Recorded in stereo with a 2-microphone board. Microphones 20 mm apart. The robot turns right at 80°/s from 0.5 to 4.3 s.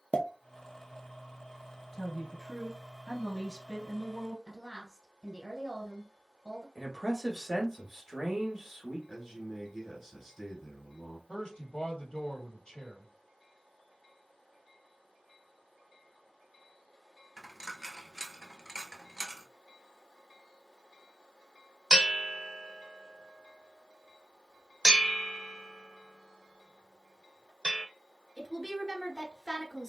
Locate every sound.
0.1 s a pop: 70° left (ahead or behind), 0.6 m
1.9 s a woman speaking: 20° left, 1.4 m; by 4.4 s 150° right, 1.4 m
4.5 s a woman speaking: 10° right (ahead or behind), 1.4 m
6.8 s a man speaking: 10° left (ahead or behind), 1.1 m
9.1 s a man speaking: 10° left (ahead or behind), 1.4 m
11.3 s a man speaking: 50° left (ahead or behind), 2 m
17.4 s a dropped coin: 20° right (ahead or behind), 0.5 m
21.9 s a bell: 30° right (ahead or behind), 0.7 m
28.4 s a woman speaking: 10° left (ahead or behind), 1.2 m